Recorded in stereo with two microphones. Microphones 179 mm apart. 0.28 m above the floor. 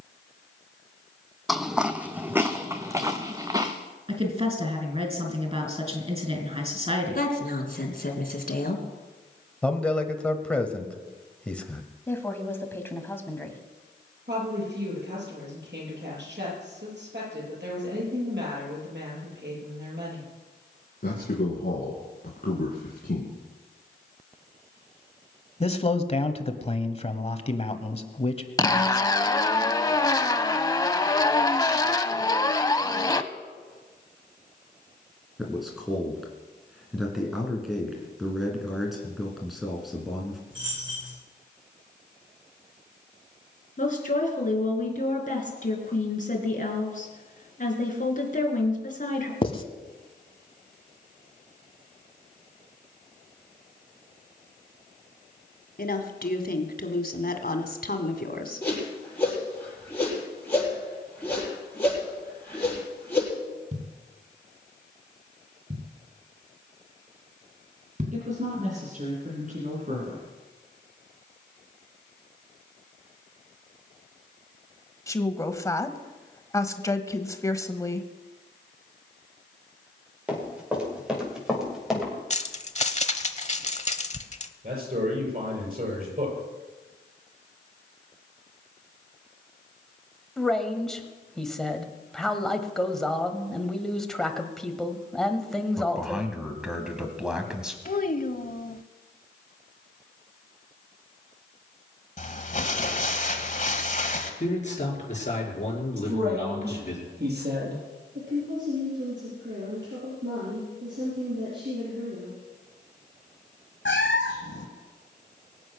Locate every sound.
1.5 s footsteps: centre (ahead or behind), 0.9 m; by 3.7 s 20° right (ahead or behind), 2.0 m
4.1 s a woman speaking: 30° right (ahead or behind), 3.5 m
7.2 s a woman speaking: 50° left (ahead or behind), 3 m
9.6 s a man speaking: 5° left (ahead or behind), 1.3 m
12.1 s a woman speaking: 10° left (ahead or behind), 1.9 m
14.3 s a woman speaking: 70° right (ahead or behind), 8 m
21.0 s a man speaking: 50° left (ahead or behind), 3 m
25.6 s a man speaking: 35° left (ahead or behind), 1.3 m
28.6 s a zipper: 20° left (ahead or behind), 0.7 m
35.4 s a man speaking: centre (ahead or behind), 2.5 m
40.5 s a dropped coin: 90° right, 9 m
43.8 s a woman speaking: 45° left (ahead or behind), 3.5 m
49.4 s writing: 30° left (ahead or behind), 1.1 m
55.8 s a woman speaking: 55° left (ahead or behind), 1.9 m
58.6 s a whoosh: 10° left (ahead or behind), 8 m
63.7 s a thud: 45° right (ahead or behind), 5 m
68.1 s a woman speaking: 45° right (ahead or behind), 3.5 m
75.1 s a woman speaking: 15° left (ahead or behind), 1.2 m
80.3 s running footsteps: 5° right (ahead or behind), 6.5 m; by 82.1 s centre (ahead or behind), 7.5 m
82.3 s keys jangling: 40° left (ahead or behind), 0.9 m
84.6 s a man speaking: 50° right (ahead or behind), 7 m
90.4 s a man speaking: centre (ahead or behind), 1.4 m
95.8 s a man speaking: 5° right (ahead or behind), 2 m
97.8 s a child speaking: 50° left (ahead or behind), 0.8 m
102.2 s crumpling: 45° left (ahead or behind), 1.6 m
104.4 s a man speaking: 40° left (ahead or behind), 5.5 m
106.0 s a man speaking: 60° right (ahead or behind), 6 m
108.2 s a woman speaking: 80° right, 6 m
113.8 s a cat meowing: 90° left, 2.5 m